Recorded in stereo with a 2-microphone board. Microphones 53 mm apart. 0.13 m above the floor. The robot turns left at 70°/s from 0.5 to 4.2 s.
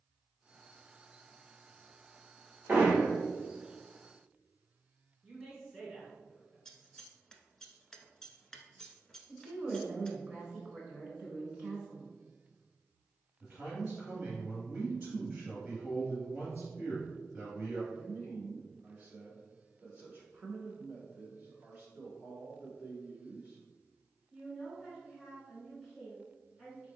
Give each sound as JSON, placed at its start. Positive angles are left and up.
{"t": 2.7, "sound": "hammering", "azimuth_deg": -30, "distance_m": 2.0}
{"t": 5.2, "sound": "a man speaking", "side_deg": -15, "distance_m": 1.6}
{"t": 6.7, "sound": "scissors", "side_deg": 10, "distance_m": 0.5}
{"t": 9.3, "sound": "a woman speaking", "side_deg": -25, "distance_m": 1.2}
{"t": 13.4, "sound": "a man speaking", "side_deg": -30, "distance_m": 1.9}
{"t": 17.9, "sound": "a man speaking", "side_deg": -35, "distance_m": 1.2}
{"t": 24.3, "sound": "a woman speaking", "side_deg": -5, "distance_m": 1.6}